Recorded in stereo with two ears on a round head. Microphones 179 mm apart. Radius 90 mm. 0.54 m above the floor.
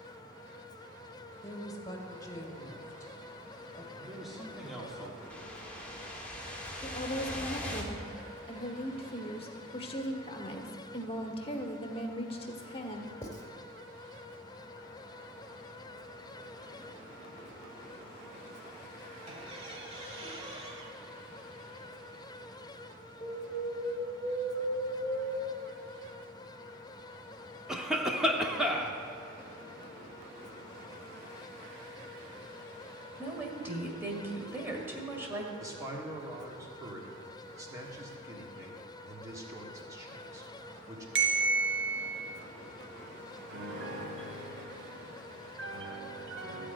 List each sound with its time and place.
1.4 s a woman speaking: 15° left (ahead or behind), 1.8 m
4.0 s a man speaking: centre (ahead or behind), 1.3 m
5.3 s a whoosh: 5° left (ahead or behind), 1.7 m
6.8 s a woman speaking: 30° left (ahead or behind), 1.3 m
13.2 s writing: 20° left (ahead or behind), 1.7 m
19.3 s a squeak: 35° right (ahead or behind), 2 m
23.2 s an alarm: 40° left (ahead or behind), 1.3 m
27.7 s a cough: 5° right (ahead or behind), 0.8 m
33.2 s a woman speaking: 10° right (ahead or behind), 2.0 m
35.6 s a man speaking: 15° right (ahead or behind), 1.5 m
41.1 s a bell: 70° right (ahead or behind), 2 m
43.5 s a piano: 60° right (ahead or behind), 2.5 m